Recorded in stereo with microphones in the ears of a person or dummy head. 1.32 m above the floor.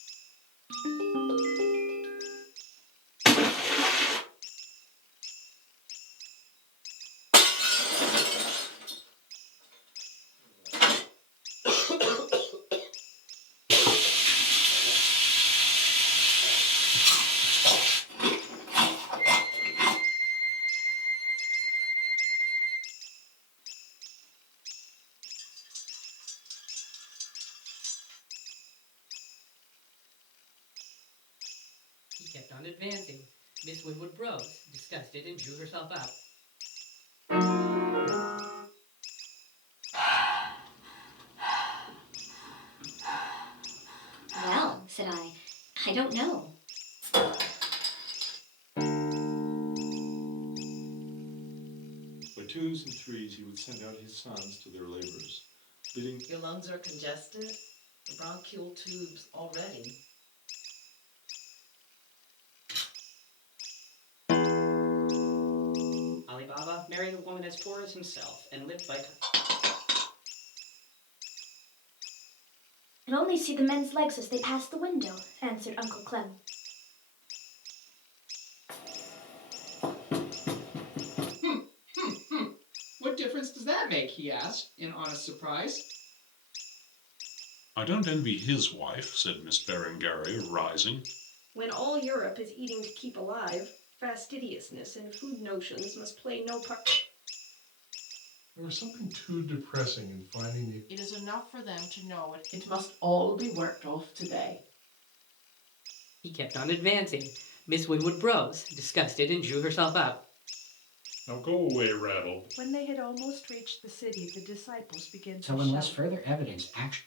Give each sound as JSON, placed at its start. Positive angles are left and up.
{"t": 0.7, "sound": "a ringtone", "side_deg": -45, "distance_m": 0.7}
{"t": 3.2, "sound": "a splash", "side_deg": -5, "distance_m": 0.5}
{"t": 7.3, "sound": "breaking glass", "side_deg": -35, "distance_m": 1.4}
{"t": 11.7, "sound": "a cough", "side_deg": 5, "distance_m": 0.7}
{"t": 13.7, "sound": "frying", "side_deg": -35, "distance_m": 0.6}
{"t": 17.0, "sound": "chewing", "side_deg": -60, "distance_m": 1.6}
{"t": 19.2, "sound": "a flute", "side_deg": -35, "distance_m": 2.0}
{"t": 25.4, "sound": "cutlery clinking", "side_deg": -45, "distance_m": 1.7}
{"t": 32.2, "sound": "a man speaking", "side_deg": -60, "distance_m": 1.6}
{"t": 37.3, "sound": "a piano", "side_deg": -70, "distance_m": 1.5}
{"t": 39.9, "sound": "breathing", "side_deg": -55, "distance_m": 1.4}
{"t": 44.4, "sound": "a woman speaking", "side_deg": -55, "distance_m": 1.2}
{"t": 47.0, "sound": "a clink", "side_deg": -20, "distance_m": 0.9}
{"t": 48.8, "sound": "a guitar", "side_deg": 15, "distance_m": 0.6}
{"t": 52.4, "sound": "a man speaking", "side_deg": -40, "distance_m": 1.3}
{"t": 56.3, "sound": "a woman speaking", "side_deg": -60, "distance_m": 1.7}
{"t": 62.7, "sound": "a camera shutter", "side_deg": -55, "distance_m": 0.9}
{"t": 64.3, "sound": "a guitar", "side_deg": 50, "distance_m": 0.5}
{"t": 66.3, "sound": "a man speaking", "side_deg": -30, "distance_m": 1.0}
{"t": 69.2, "sound": "a dropped coin", "side_deg": -40, "distance_m": 1.0}
{"t": 73.1, "sound": "a woman speaking", "side_deg": -20, "distance_m": 0.9}
{"t": 78.7, "sound": "knocking", "side_deg": 10, "distance_m": 0.9}
{"t": 81.4, "sound": "laughter", "side_deg": -70, "distance_m": 1.4}
{"t": 83.0, "sound": "a woman speaking", "side_deg": -35, "distance_m": 1.6}
{"t": 87.8, "sound": "a man speaking", "side_deg": 55, "distance_m": 0.6}
{"t": 91.5, "sound": "a woman speaking", "side_deg": -80, "distance_m": 1.0}
{"t": 96.8, "sound": "a clink", "side_deg": -75, "distance_m": 1.0}
{"t": 98.6, "sound": "a man speaking", "side_deg": -80, "distance_m": 1.4}
{"t": 100.9, "sound": "a woman speaking", "side_deg": 65, "distance_m": 0.6}
{"t": 102.5, "sound": "a woman speaking", "side_deg": -40, "distance_m": 1.6}
{"t": 106.2, "sound": "a man speaking", "side_deg": 10, "distance_m": 0.5}
{"t": 111.3, "sound": "a man speaking", "side_deg": 25, "distance_m": 0.8}
{"t": 112.6, "sound": "a woman speaking", "side_deg": 60, "distance_m": 0.5}
{"t": 115.4, "sound": "a man speaking", "side_deg": -85, "distance_m": 1.4}